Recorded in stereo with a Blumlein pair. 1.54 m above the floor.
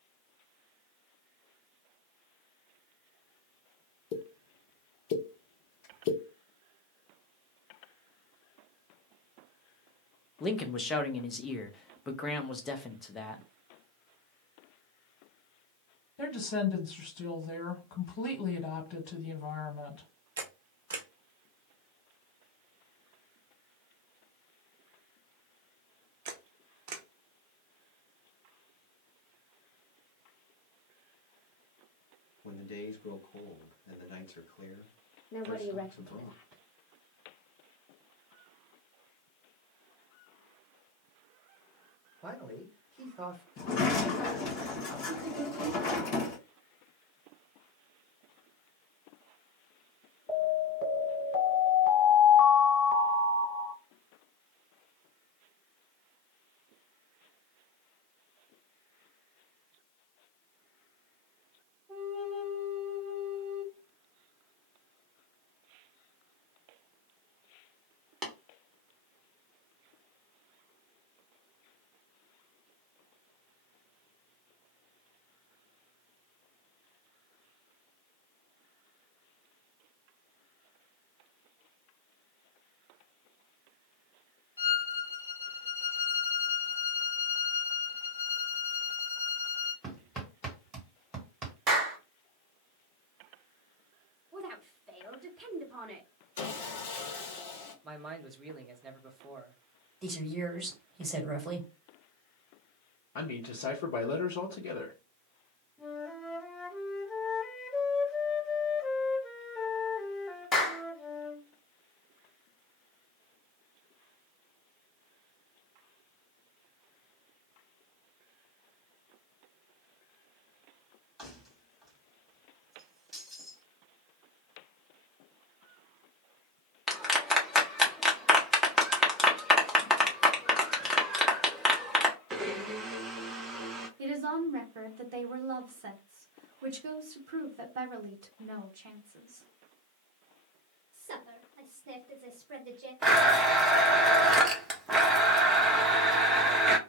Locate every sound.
4.1 s a pop: 50° left, 0.7 m
10.4 s a man speaking: 20° left, 0.7 m
16.2 s a woman speaking: 40° left, 1.3 m
20.4 s a camera shutter: 60° right, 0.5 m
26.2 s a camera shutter: 50° right, 0.6 m
32.4 s a man speaking: 65° left, 1.0 m
35.3 s a woman speaking: 35° left, 0.6 m
42.2 s a man speaking: 25° right, 1.2 m
43.6 s a sliding door: 45° left, 1.4 m
50.3 s an alarm: 45° left, 1.3 m
61.9 s a flute: 30° right, 1.1 m
68.2 s tapping: 10° right, 1.0 m
84.6 s a violin: 70° left, 0.7 m
89.8 s hammering: 20° right, 1.2 m
91.7 s a clap: 30° right, 0.9 m
94.3 s a woman speaking: 20° right, 0.9 m
96.4 s sawing: 55° left, 0.8 m
97.8 s a man speaking: 25° right, 0.7 m
100.0 s a woman speaking: 15° right, 1.2 m
103.2 s a man speaking: 50° left, 0.7 m
105.8 s a flute: 10° left, 1.1 m
110.5 s a clap: 15° left, 0.9 m
121.2 s keys jangling: 5° right, 1.2 m
126.9 s a clap: 5° left, 0.8 m
132.3 s a blender: 20° right, 0.5 m
134.0 s a woman speaking: 50° right, 0.7 m
140.9 s a woman speaking: 50° right, 0.8 m
143.0 s a blender: 20° right, 0.7 m